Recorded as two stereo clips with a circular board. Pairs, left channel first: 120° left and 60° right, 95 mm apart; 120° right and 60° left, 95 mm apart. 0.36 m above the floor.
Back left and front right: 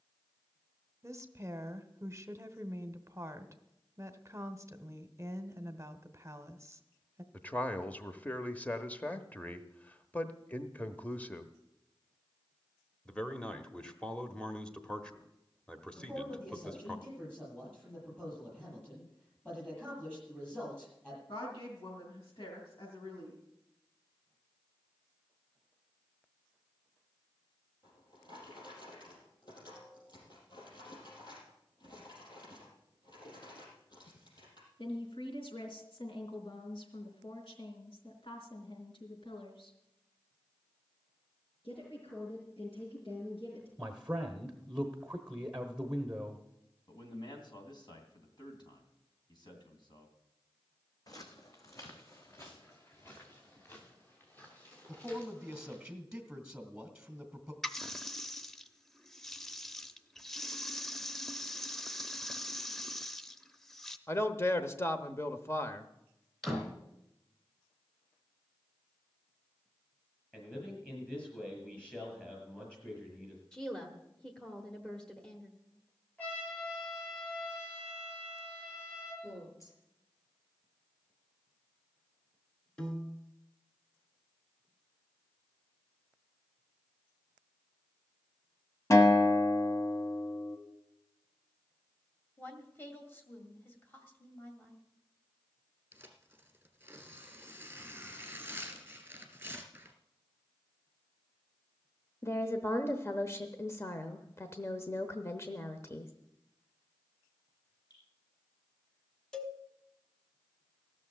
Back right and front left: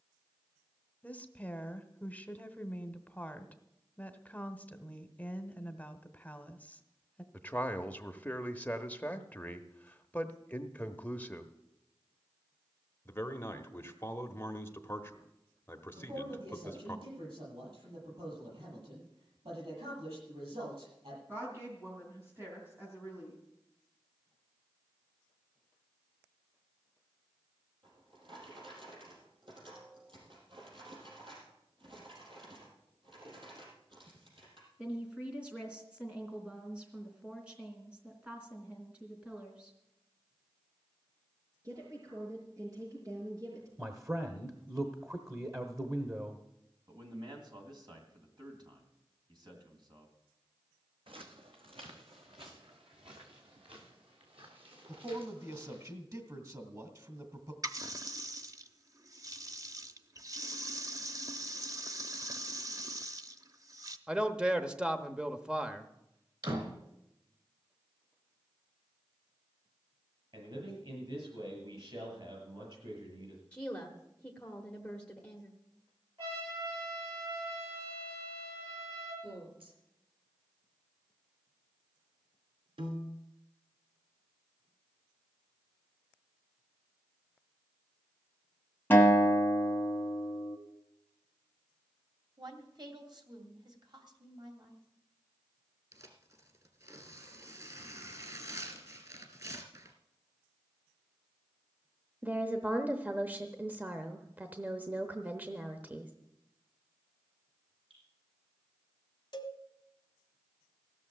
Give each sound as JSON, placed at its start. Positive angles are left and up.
{"t": 1.0, "sound": "a woman speaking", "azimuth_deg": -60, "distance_m": 0.9}
{"t": 7.3, "sound": "a man speaking", "azimuth_deg": 180, "distance_m": 0.9}
{"t": 13.1, "sound": "a man speaking", "azimuth_deg": -165, "distance_m": 1.2}
{"t": 16.0, "sound": "a man speaking", "azimuth_deg": 40, "distance_m": 8.5}
{"t": 21.3, "sound": "a woman speaking", "azimuth_deg": 120, "distance_m": 3.5}
{"t": 27.8, "sound": "a drawer", "azimuth_deg": 85, "distance_m": 4.5}
{"t": 34.8, "sound": "a woman speaking", "azimuth_deg": 140, "distance_m": 3.5}
{"t": 41.6, "sound": "a woman speaking", "azimuth_deg": 110, "distance_m": 5.0}
{"t": 43.8, "sound": "a man speaking", "azimuth_deg": 15, "distance_m": 1.0}
{"t": 46.9, "sound": "a man speaking", "azimuth_deg": 90, "distance_m": 3.0}
{"t": 51.1, "sound": "footsteps", "azimuth_deg": 75, "distance_m": 1.4}
{"t": 54.9, "sound": "a man speaking", "azimuth_deg": 20, "distance_m": 1.9}
{"t": 57.6, "sound": "a running tap", "azimuth_deg": 35, "distance_m": 0.6}
{"t": 64.1, "sound": "a man speaking", "azimuth_deg": 130, "distance_m": 0.9}
{"t": 66.4, "sound": "a door slam", "azimuth_deg": 35, "distance_m": 2.5}
{"t": 70.3, "sound": "a man speaking", "azimuth_deg": 40, "distance_m": 6.5}
{"t": 73.5, "sound": "a woman speaking", "azimuth_deg": -175, "distance_m": 1.4}
{"t": 76.2, "sound": "a trumpet", "azimuth_deg": 50, "distance_m": 7.0}
{"t": 79.2, "sound": "a woman speaking", "azimuth_deg": 65, "distance_m": 6.0}
{"t": 82.8, "sound": "a piano", "azimuth_deg": 40, "distance_m": 1.4}
{"t": 88.9, "sound": "a guitar", "azimuth_deg": 175, "distance_m": 1.3}
{"t": 92.4, "sound": "a woman speaking", "azimuth_deg": 60, "distance_m": 2.5}
{"t": 95.9, "sound": "tearing paper", "azimuth_deg": 10, "distance_m": 1.5}
{"t": 102.2, "sound": "a woman speaking", "azimuth_deg": 110, "distance_m": 0.9}
{"t": 107.9, "sound": "dripping", "azimuth_deg": 80, "distance_m": 7.0}
{"t": 109.3, "sound": "a cowbell", "azimuth_deg": -160, "distance_m": 1.1}